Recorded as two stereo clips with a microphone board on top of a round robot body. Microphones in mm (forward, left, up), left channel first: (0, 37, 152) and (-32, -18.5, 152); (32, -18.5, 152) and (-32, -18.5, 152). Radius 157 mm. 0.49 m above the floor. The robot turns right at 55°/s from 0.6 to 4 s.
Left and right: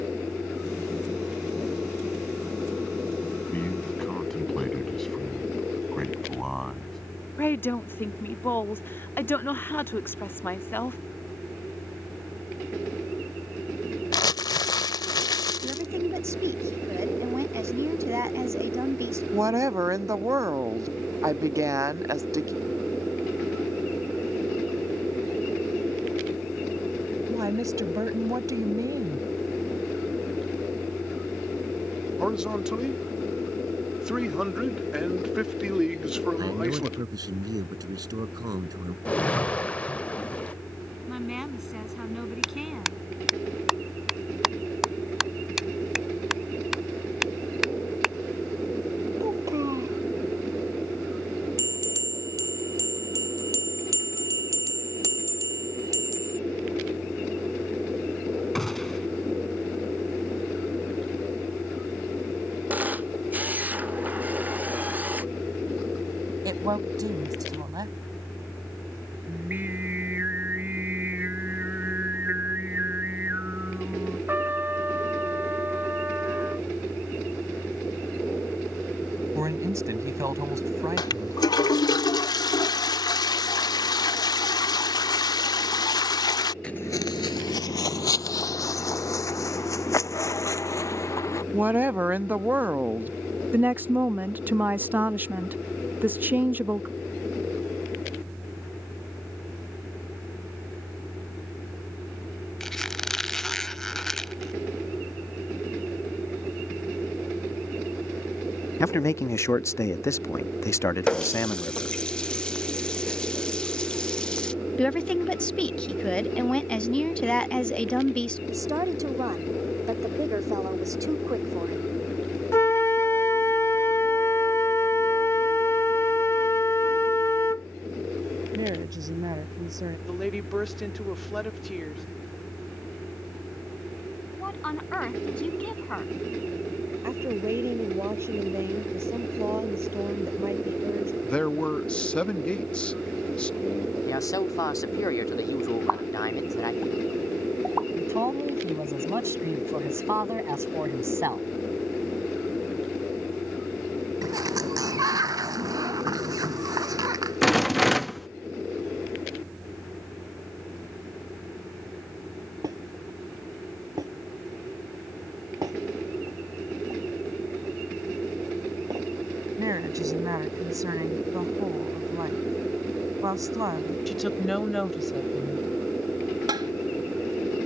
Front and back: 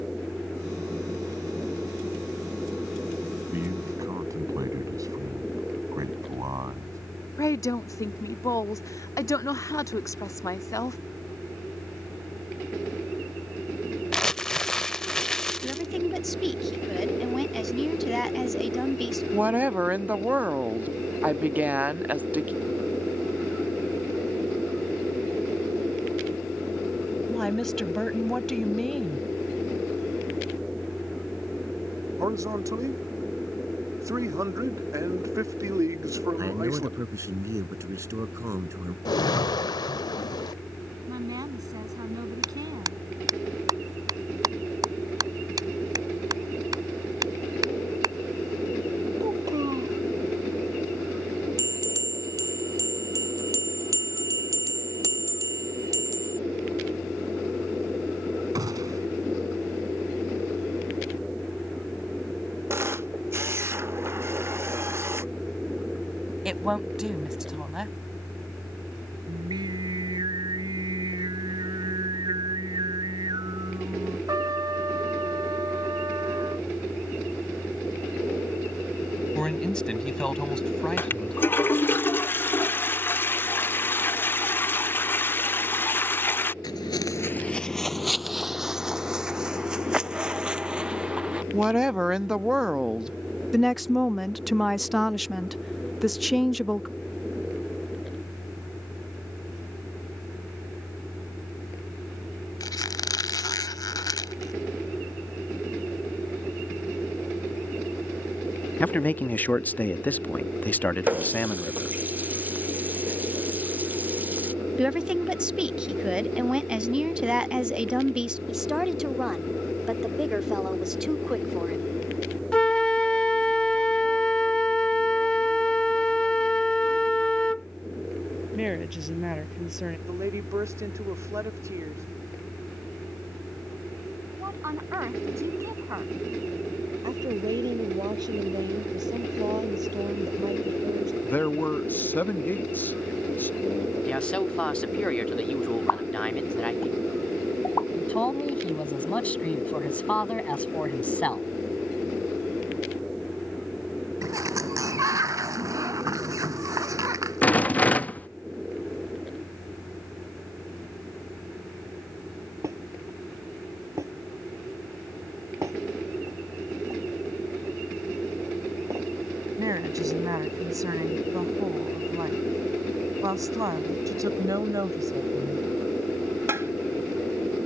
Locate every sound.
3.5 s a man speaking: 120° left; by 7.0 s 145° left
7.4 s a woman speaking: 10° left
14.1 s crumpling: 80° left
15.6 s a woman speaking: 85° right
19.3 s a woman speaking: 120° right
27.3 s a woman speaking: 85° right
32.2 s a man speaking: 160° left
36.4 s a man speaking: 140° right
39.0 s a whoosh: 10° right
41.1 s a woman speaking: 155° left
42.4 s a clap: 155° left
49.2 s a child speaking: 155° right
51.6 s a bell: 150° right
58.5 s a gunshot: 145° left
62.7 s a camera shutter: 170° right
66.5 s a woman speaking: 100° right
69.3 s singing: straight behind
74.3 s a trumpet: 175° right
79.3 s a man speaking: 80° right
81.0 s a toilet flushing: 55° left
86.6 s footsteps: 15° right; by 91.4 s 105° left
91.5 s a woman speaking: 110° right
93.5 s a woman speaking: 90° right
102.6 s a squeak: 25° right
108.8 s a man speaking: 50° left
111.1 s a running tap: 130° left
114.8 s a woman speaking: 120° left
118.5 s a woman speaking: 100° right
122.5 s a flute: 65° left
128.5 s a woman speaking: 95° right
130.1 s a woman speaking: 150° left
134.4 s a woman speaking: 135° left
137.0 s a woman speaking: 170° right
141.2 s a man speaking: 5° left
144.1 s a man speaking: 70° left
145.9 s a pop: 50° right
148.0 s a man speaking: 70° right
154.2 s a sliding door: 145° right
157.4 s a rattle: 30° right
162.6 s dishes clattering: 140° right
169.6 s a woman speaking: 150° right
174.1 s a woman speaking: 150° left
176.5 s tapping: 130° right